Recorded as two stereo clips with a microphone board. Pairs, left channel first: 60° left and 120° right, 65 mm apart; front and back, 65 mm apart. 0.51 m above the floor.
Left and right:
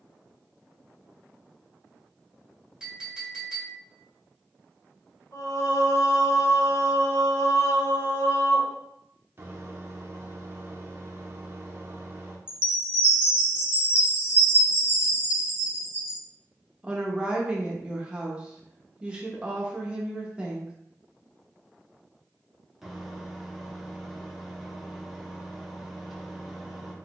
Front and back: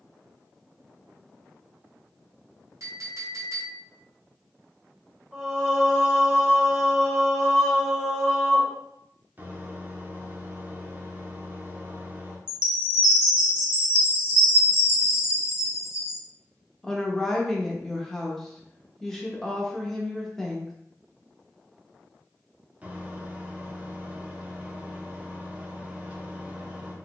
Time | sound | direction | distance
2.8 | a clink | 165° left | 1.6 m
5.3 | singing | 85° left | 1.5 m
9.4 | a microwave | 140° right | 0.5 m
12.5 | a chime | 25° left | 0.8 m
16.8 | a woman speaking | 75° right | 0.7 m
22.8 | a microwave | 165° left | 0.6 m